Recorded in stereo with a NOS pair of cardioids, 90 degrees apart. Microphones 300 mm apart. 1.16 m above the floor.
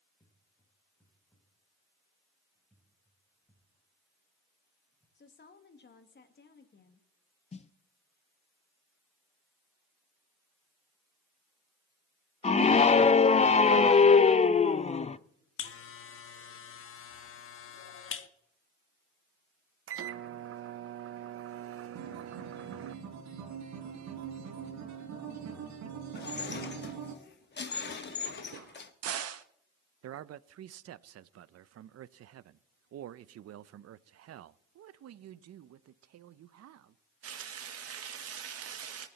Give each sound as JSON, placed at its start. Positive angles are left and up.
{"t": 0.2, "sound": "footsteps", "azimuth_deg": 10, "distance_m": 5.0}
{"t": 5.2, "sound": "a woman speaking", "azimuth_deg": 35, "distance_m": 2.0}
{"t": 7.5, "sound": "a snare drum", "azimuth_deg": 20, "distance_m": 0.7}
{"t": 12.4, "sound": "a scream", "azimuth_deg": 20, "distance_m": 0.7}
{"t": 15.6, "sound": "a buzzer", "azimuth_deg": 45, "distance_m": 1.2}
{"t": 19.9, "sound": "a microwave", "azimuth_deg": -50, "distance_m": 0.7}
{"t": 21.9, "sound": "a guitar", "azimuth_deg": -70, "distance_m": 3.0}
{"t": 26.1, "sound": "dishes clattering", "azimuth_deg": 35, "distance_m": 1.5}
{"t": 28.5, "sound": "a crack", "azimuth_deg": -55, "distance_m": 1.1}
{"t": 30.0, "sound": "a man speaking", "azimuth_deg": -55, "distance_m": 0.6}
{"t": 34.8, "sound": "a woman speaking", "azimuth_deg": -60, "distance_m": 0.8}
{"t": 37.2, "sound": "frying", "azimuth_deg": -55, "distance_m": 1.6}